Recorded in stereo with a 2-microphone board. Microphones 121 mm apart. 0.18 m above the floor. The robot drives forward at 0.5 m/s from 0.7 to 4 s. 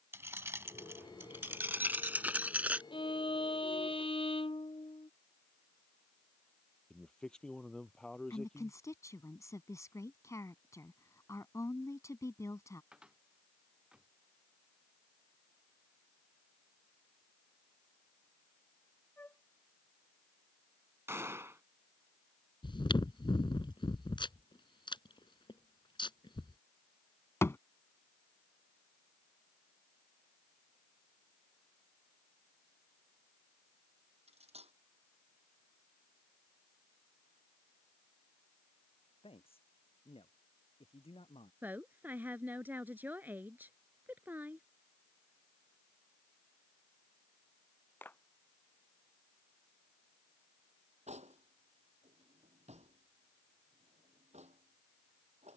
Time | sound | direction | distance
0.1 | keys jangling | 20° right (ahead or behind) | ?
2.9 | a violin | 45° left (ahead or behind) | ?
6.9 | a man speaking | 5° left (ahead or behind) | ?
8.3 | a woman speaking | 25° left (ahead or behind) | ?
12.9 | a cupboard door | 5° right (ahead or behind) | ?
19.2 | a flute | 15° left (ahead or behind) | ?
21.1 | a gunshot | 20° right (ahead or behind) | ?
22.6 | chewing | 45° left (ahead or behind) | ?
27.4 | a thud | 25° left (ahead or behind) | ?
34.3 | cutlery clinking | 60° right (ahead or behind) | ?
39.2 | a man speaking | 50° left (ahead or behind) | ?
41.6 | a woman speaking | 15° right (ahead or behind) | ?
48.0 | a clap | 15° left (ahead or behind) | ?
51.1 | cutlery clinking | 70° right (ahead or behind) | ?